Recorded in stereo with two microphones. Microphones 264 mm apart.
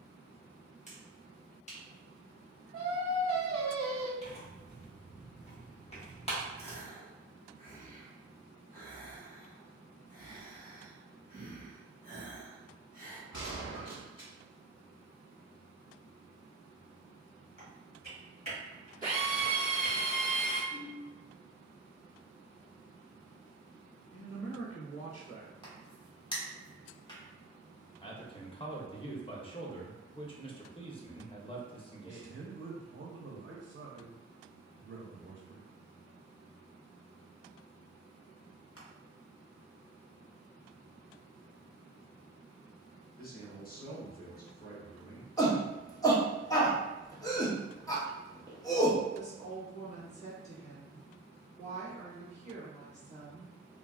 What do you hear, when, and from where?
0.9 s a finger snap: 25° left (ahead or behind), 0.9 m
2.7 s singing: 55° right (ahead or behind), 0.8 m
4.2 s tearing paper: 25° left (ahead or behind), 1.1 m
6.6 s a gasp: 30° right (ahead or behind), 1.0 m
13.3 s a gunshot: 75° left (ahead or behind), 1.1 m
17.6 s typing on a keyboard: 25° right (ahead or behind), 1.9 m
19.0 s a drill: 30° right (ahead or behind), 1.1 m
20.7 s a ringtone: 20° right (ahead or behind), 0.9 m
24.1 s a man speaking: 65° left (ahead or behind), 1.2 m
25.6 s a crack: 20° left (ahead or behind), 0.9 m
28.0 s a man speaking: 20° left (ahead or behind), 0.6 m
32.0 s a man speaking: 50° right (ahead or behind), 0.5 m
38.8 s crushing: 55° left (ahead or behind), 0.7 m
43.2 s a man speaking: 35° left (ahead or behind), 1.0 m
45.4 s a shout: 15° left (ahead or behind), 0.9 m
49.1 s a woman speaking: 25° left (ahead or behind), 1.6 m